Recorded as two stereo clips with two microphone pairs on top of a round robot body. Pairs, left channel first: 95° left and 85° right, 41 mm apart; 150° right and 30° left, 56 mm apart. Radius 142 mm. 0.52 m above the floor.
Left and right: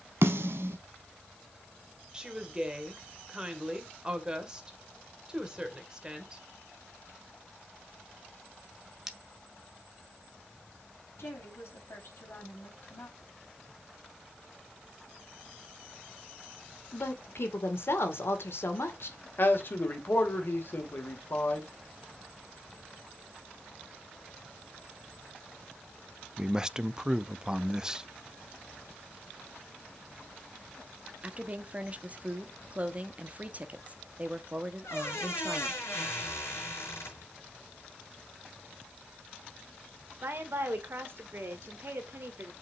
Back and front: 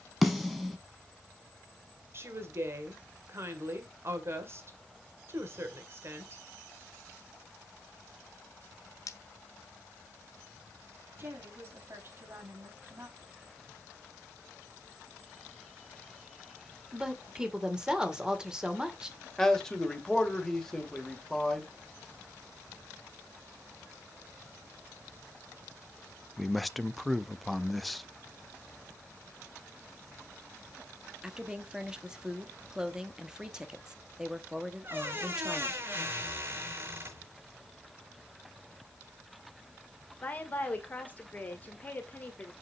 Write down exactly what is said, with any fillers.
She was gay, kindly, august, to a certain extent. Jerry was the first to run and lift him up. But people themselves alter so much. As to the reporter, he simply replied, "We must improve upon this." After being furnished with food, clothing, and free tickets, they were forwarded on in triumph. By and by we crossed the bridge and paid a penny for the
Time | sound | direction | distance
0.2 | a snare drum | 55° right | 0.7 m
2.1 | a woman speaking | 15° right | 2 m
9.1 | cutlery clinking | 165° right | 1.1 m
11.2 | a woman speaking | 70° left | 5 m
16.9 | a woman speaking | 110° left | 2 m
19.4 | a man speaking | 130° left | 2.5 m
26.4 | a man speaking | 90° right | 0.6 m
31.2 | a woman speaking | 55° right | 1.4 m
34.8 | a squeak | 80° left | 5.5 m
40.2 | a woman speaking | 95° right | 2.5 m